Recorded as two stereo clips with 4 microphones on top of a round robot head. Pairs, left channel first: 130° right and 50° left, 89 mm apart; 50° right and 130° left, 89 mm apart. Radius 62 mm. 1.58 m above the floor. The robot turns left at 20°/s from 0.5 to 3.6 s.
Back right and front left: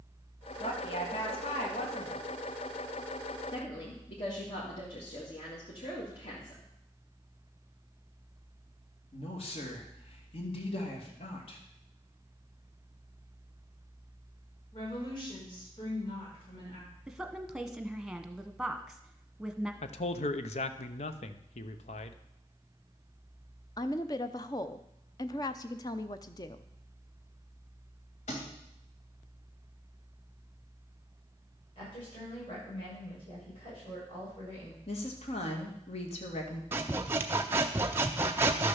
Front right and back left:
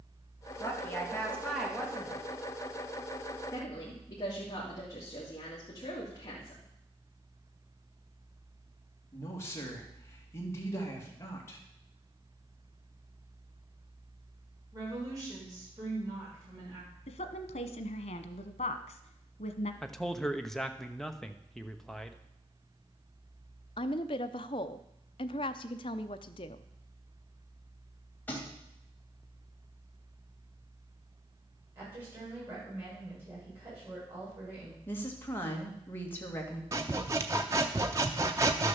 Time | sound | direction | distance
0.6 | a woman speaking | 115° right | 3 m
3.5 | a woman speaking | 100° right | 2.5 m
9.1 | a man speaking | 110° right | 2.5 m
14.7 | a woman speaking | 175° right | 6.5 m
17.1 | a woman speaking | 40° right | 1.1 m
19.8 | a man speaking | 135° right | 0.8 m
23.8 | a woman speaking | 80° right | 0.6 m
28.3 | a thud | 120° right | 3 m
31.8 | a woman speaking | 160° right | 7.5 m
34.9 | a woman speaking | 115° right | 2 m
36.7 | sawing | 95° left | 0.5 m